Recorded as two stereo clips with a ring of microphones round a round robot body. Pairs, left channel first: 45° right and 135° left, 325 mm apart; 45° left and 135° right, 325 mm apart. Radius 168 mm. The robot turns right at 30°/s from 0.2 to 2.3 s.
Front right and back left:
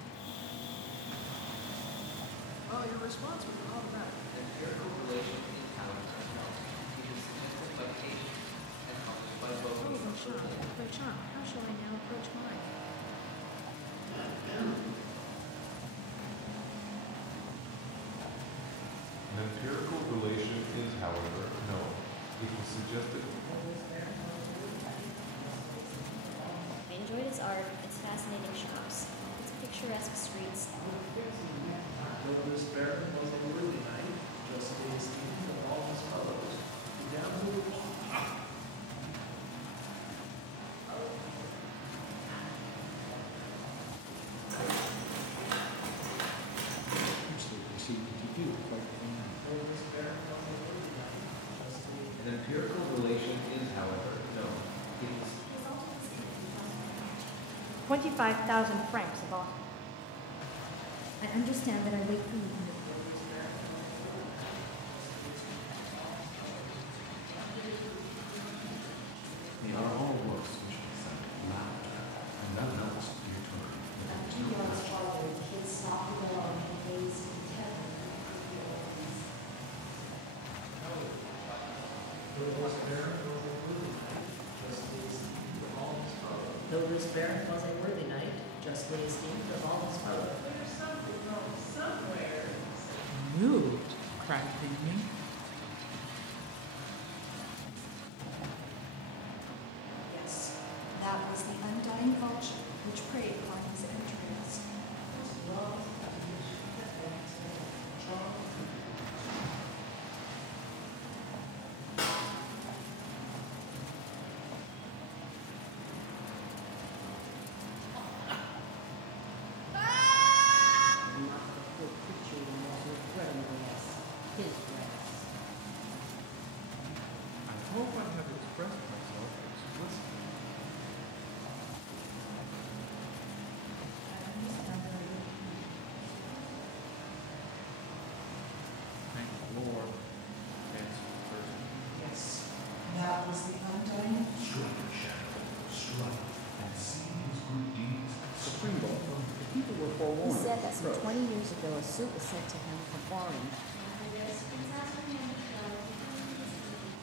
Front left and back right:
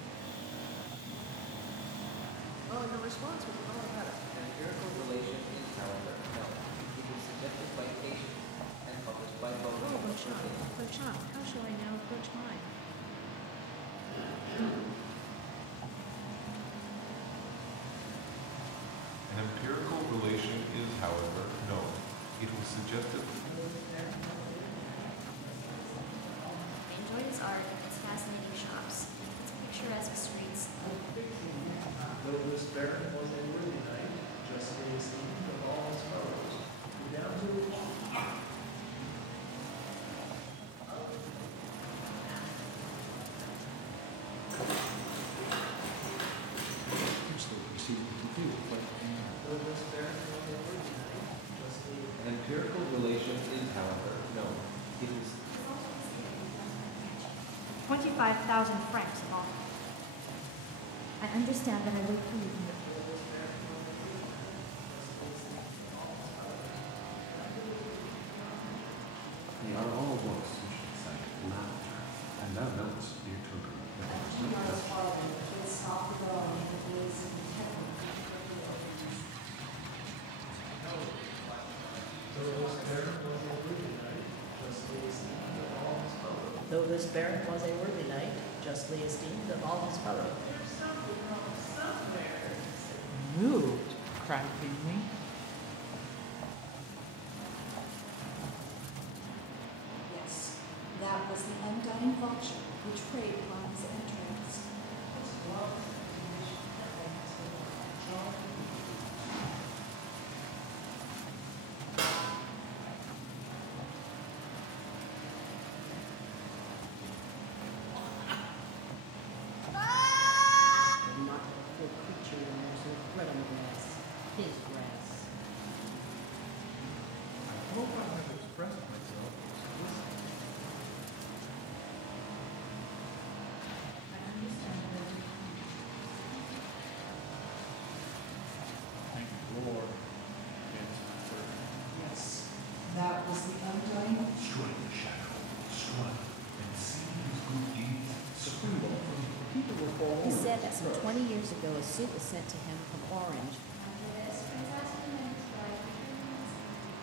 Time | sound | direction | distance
2.7 | a woman speaking | 55° right | 0.9 m
4.3 | a man speaking | 60° right | 1.8 m
9.8 | a woman speaking | 90° right | 0.7 m
14.1 | a cough | 85° left | 2.5 m
19.3 | a man speaking | 145° right | 1.3 m
23.4 | a man speaking | 80° left | 3 m
26.9 | a woman speaking | 20° left | 0.7 m
30.8 | a man speaking | 95° left | 1.8 m
32.2 | a man speaking | 90° left | 1.8 m
37.7 | a man speaking | 115° left | 1.7 m
40.9 | a man speaking | 95° left | 4.5 m
44.5 | a rattle | 120° left | 1.4 m
47.3 | a man speaking | 100° right | 1.0 m
49.4 | a man speaking | 45° right | 2.5 m
52.2 | a man speaking | 75° right | 1.1 m
55.4 | a woman speaking | 110° left | 2.5 m
57.9 | a woman speaking | 50° left | 0.7 m
61.2 | a woman speaking | 65° right | 0.8 m
62.8 | a man speaking | 5° left | 2.5 m
69.6 | a man speaking | 55° right | 0.9 m
74.1 | a woman speaking | 25° left | 3.5 m
80.8 | a man speaking | 40° left | 4 m
82.3 | a man speaking | 125° left | 2.5 m
86.7 | a man speaking | 45° right | 1.4 m
90.4 | a woman speaking | 45° left | 4.5 m
93.1 | a woman speaking | 130° left | 0.6 m
100.1 | a woman speaking | 30° right | 1.2 m
105.1 | a woman speaking | 15° left | 3.5 m
107.9 | a man speaking | straight ahead | 3 m
109.2 | a splash | 100° left | 3 m
112.0 | a snare drum | 95° right | 2 m
117.9 | a man speaking | 160° right | 0.7 m
119.7 | a shout | 110° left | 0.5 m
121.1 | a woman speaking | 170° right | 0.7 m
127.5 | a man speaking | 90° left | 0.8 m
134.1 | a woman speaking | 110° left | 3.5 m
139.1 | a man speaking | 10° right | 1.0 m
141.9 | a woman speaking | 75° left | 3 m
144.3 | a man speaking | 115° right | 1.8 m
148.3 | a man speaking | 30° left | 0.9 m
150.2 | a woman speaking | 160° right | 0.5 m
153.8 | a woman speaking | 65° left | 3.5 m